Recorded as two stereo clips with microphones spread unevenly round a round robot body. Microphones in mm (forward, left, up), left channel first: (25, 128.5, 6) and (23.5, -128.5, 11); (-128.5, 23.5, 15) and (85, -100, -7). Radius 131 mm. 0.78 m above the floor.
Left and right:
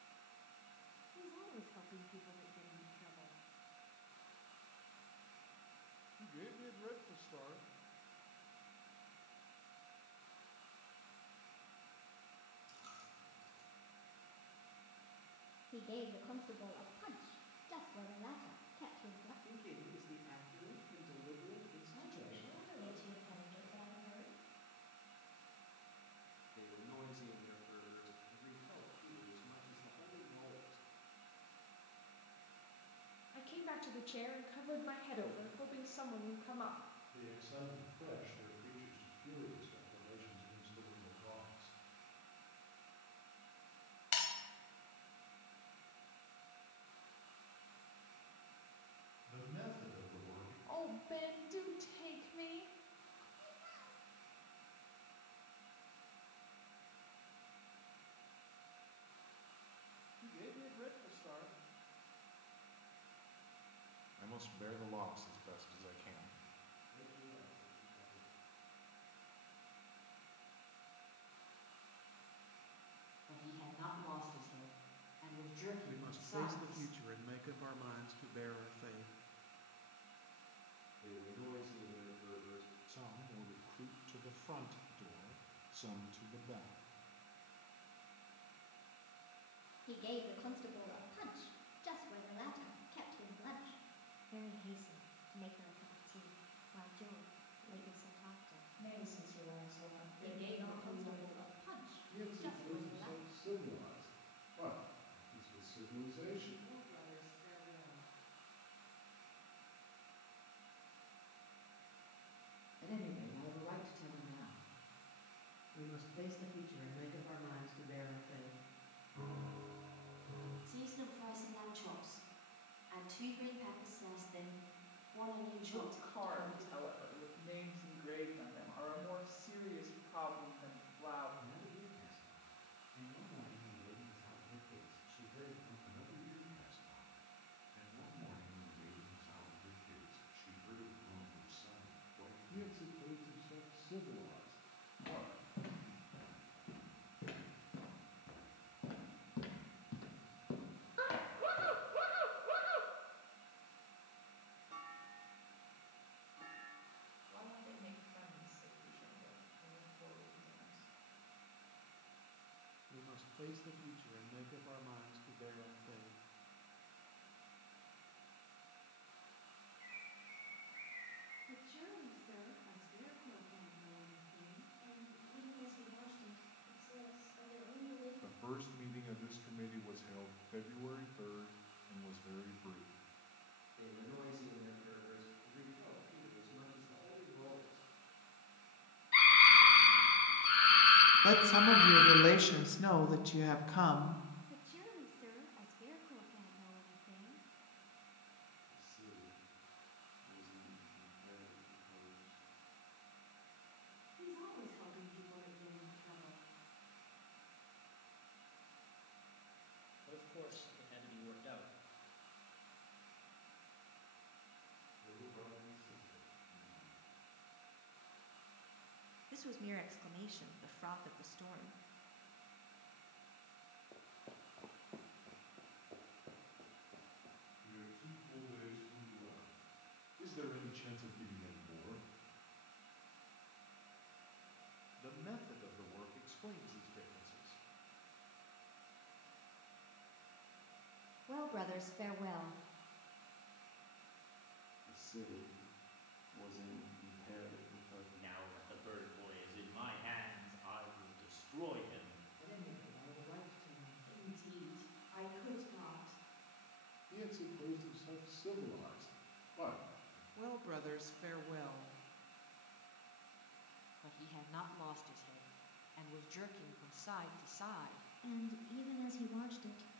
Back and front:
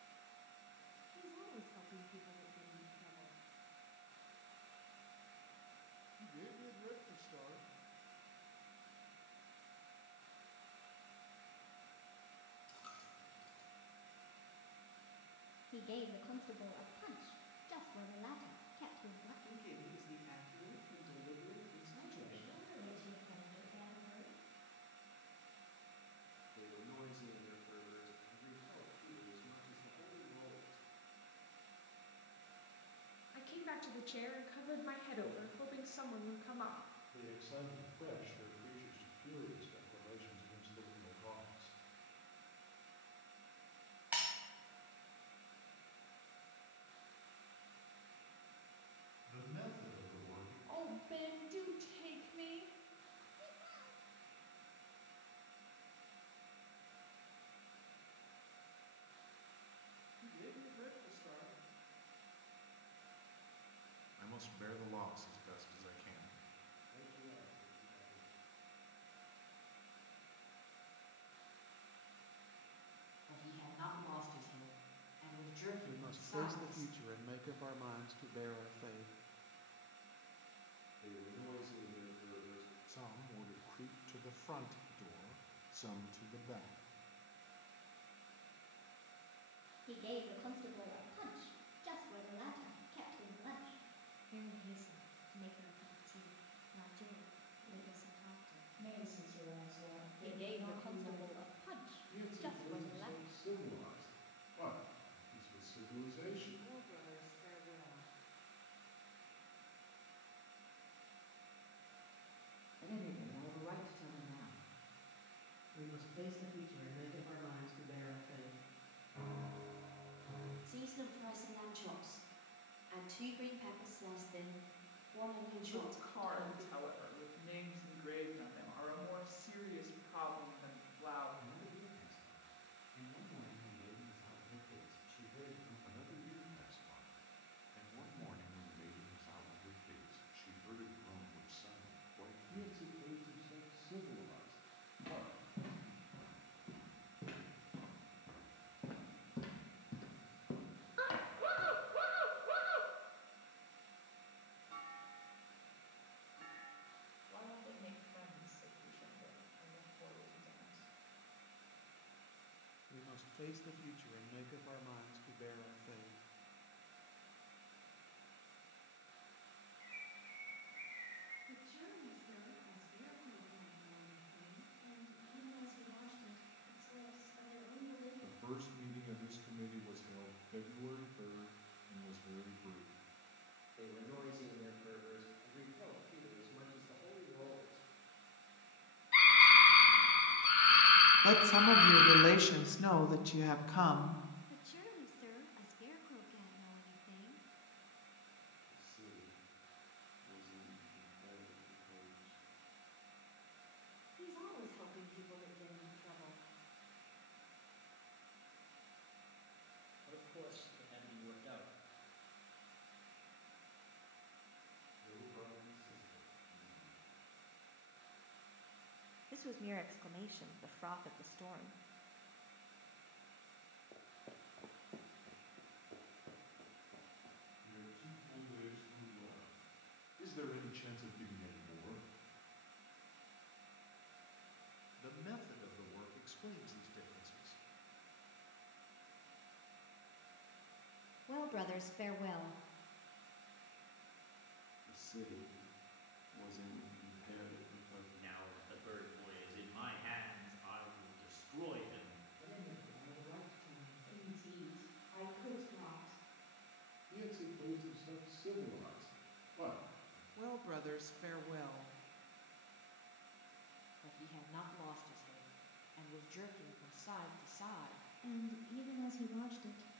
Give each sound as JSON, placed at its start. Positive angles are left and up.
{"t": 1.1, "sound": "a woman speaking", "azimuth_deg": 20, "distance_m": 0.7}
{"t": 6.2, "sound": "a man speaking", "azimuth_deg": 10, "distance_m": 0.7}
{"t": 12.7, "sound": "a dropped coin", "azimuth_deg": -130, "distance_m": 1.3}
{"t": 15.7, "sound": "a woman speaking", "azimuth_deg": 165, "distance_m": 0.6}
{"t": 19.4, "sound": "a man speaking", "azimuth_deg": 180, "distance_m": 2.0}
{"t": 21.9, "sound": "a woman speaking", "azimuth_deg": 30, "distance_m": 4.0}
{"t": 26.6, "sound": "a man speaking", "azimuth_deg": 110, "distance_m": 1.6}
{"t": 33.3, "sound": "a woman speaking", "azimuth_deg": 140, "distance_m": 0.8}
{"t": 37.1, "sound": "a man speaking", "azimuth_deg": -145, "distance_m": 3.0}
{"t": 44.1, "sound": "breaking glass", "azimuth_deg": 55, "distance_m": 1.4}
{"t": 49.3, "sound": "a man speaking", "azimuth_deg": -40, "distance_m": 3.0}
{"t": 50.7, "sound": "a woman speaking", "azimuth_deg": 20, "distance_m": 0.9}
{"t": 53.4, "sound": "a child speaking", "azimuth_deg": -95, "distance_m": 1.1}
{"t": 60.2, "sound": "a man speaking", "azimuth_deg": -5, "distance_m": 1.6}
{"t": 64.2, "sound": "a man speaking", "azimuth_deg": -25, "distance_m": 0.8}
{"t": 66.9, "sound": "a man speaking", "azimuth_deg": -110, "distance_m": 3.5}
{"t": 73.3, "sound": "a woman speaking", "azimuth_deg": 165, "distance_m": 2.5}
{"t": 75.8, "sound": "a man speaking", "azimuth_deg": -90, "distance_m": 0.6}
{"t": 81.0, "sound": "a man speaking", "azimuth_deg": -160, "distance_m": 4.0}
{"t": 82.9, "sound": "a man speaking", "azimuth_deg": -130, "distance_m": 0.6}
{"t": 89.9, "sound": "a woman speaking", "azimuth_deg": 35, "distance_m": 1.7}
{"t": 94.3, "sound": "a woman speaking", "azimuth_deg": -5, "distance_m": 1.0}
{"t": 98.8, "sound": "a woman speaking", "azimuth_deg": 40, "distance_m": 4.0}
{"t": 100.2, "sound": "a woman speaking", "azimuth_deg": -125, "distance_m": 1.1}
{"t": 102.1, "sound": "a man speaking", "azimuth_deg": -160, "distance_m": 3.5}
{"t": 106.6, "sound": "a woman speaking", "azimuth_deg": -125, "distance_m": 2.5}
{"t": 112.8, "sound": "a woman speaking", "azimuth_deg": 65, "distance_m": 1.1}
{"t": 115.7, "sound": "a man speaking", "azimuth_deg": 40, "distance_m": 3.0}
{"t": 119.1, "sound": "a piano", "azimuth_deg": -120, "distance_m": 2.0}
{"t": 120.7, "sound": "a woman speaking", "azimuth_deg": -80, "distance_m": 2.0}
{"t": 125.6, "sound": "a woman speaking", "azimuth_deg": 160, "distance_m": 1.4}
{"t": 131.4, "sound": "a man speaking", "azimuth_deg": -160, "distance_m": 3.5}
{"t": 135.8, "sound": "a man speaking", "azimuth_deg": -120, "distance_m": 1.4}
{"t": 142.5, "sound": "a man speaking", "azimuth_deg": 35, "distance_m": 0.9}
{"t": 145.0, "sound": "footsteps", "azimuth_deg": 35, "distance_m": 4.0}
{"t": 151.0, "sound": "a scream", "azimuth_deg": -45, "distance_m": 0.6}
{"t": 154.7, "sound": "a clunk", "azimuth_deg": -25, "distance_m": 1.3}
{"t": 157.3, "sound": "a woman speaking", "azimuth_deg": -145, "distance_m": 2.5}
{"t": 162.9, "sound": "a man speaking", "azimuth_deg": -155, "distance_m": 0.7}
{"t": 169.8, "sound": "a bird", "azimuth_deg": -85, "distance_m": 1.3}
{"t": 171.5, "sound": "a woman speaking", "azimuth_deg": -30, "distance_m": 2.0}
{"t": 174.8, "sound": "a woman speaking", "azimuth_deg": 155, "distance_m": 3.0}
{"t": 178.2, "sound": "a man speaking", "azimuth_deg": 10, "distance_m": 0.8}
{"t": 183.8, "sound": "a man speaking", "azimuth_deg": -125, "distance_m": 3.0}
{"t": 189.1, "sound": "a scream", "azimuth_deg": 125, "distance_m": 1.7}
{"t": 191.2, "sound": "a woman speaking", "azimuth_deg": 125, "distance_m": 0.7}
{"t": 194.5, "sound": "a woman speaking", "azimuth_deg": -170, "distance_m": 0.7}
{"t": 198.7, "sound": "a man speaking", "azimuth_deg": -95, "distance_m": 1.6}
{"t": 204.2, "sound": "a woman speaking", "azimuth_deg": -130, "distance_m": 3.5}
{"t": 210.1, "sound": "a man speaking", "azimuth_deg": 35, "distance_m": 1.2}
{"t": 215.0, "sound": "a man speaking", "azimuth_deg": 155, "distance_m": 3.5}
{"t": 219.3, "sound": "a woman speaking", "azimuth_deg": -105, "distance_m": 0.5}
{"t": 223.9, "sound": "footsteps", "azimuth_deg": 140, "distance_m": 0.8}
{"t": 227.6, "sound": "a man speaking", "azimuth_deg": 145, "distance_m": 2.5}
{"t": 230.2, "sound": "a man speaking", "azimuth_deg": -155, "distance_m": 1.8}
{"t": 235.0, "sound": "a man speaking", "azimuth_deg": 170, "distance_m": 0.9}
{"t": 241.3, "sound": "a woman speaking", "azimuth_deg": -160, "distance_m": 0.6}
{"t": 244.9, "sound": "a man speaking", "azimuth_deg": 165, "distance_m": 1.2}
{"t": 248.1, "sound": "a man speaking", "azimuth_deg": -25, "distance_m": 1.7}
{"t": 252.4, "sound": "a woman speaking", "azimuth_deg": 35, "distance_m": 1.7}
{"t": 254.1, "sound": "a woman speaking", "azimuth_deg": 80, "distance_m": 3.0}
{"t": 257.1, "sound": "a man speaking", "azimuth_deg": 25, "distance_m": 1.8}
{"t": 260.4, "sound": "a woman speaking", "azimuth_deg": -55, "distance_m": 0.7}
{"t": 264.0, "sound": "a woman speaking", "azimuth_deg": 90, "distance_m": 0.7}
{"t": 268.2, "sound": "a woman speaking", "azimuth_deg": 90, "distance_m": 0.9}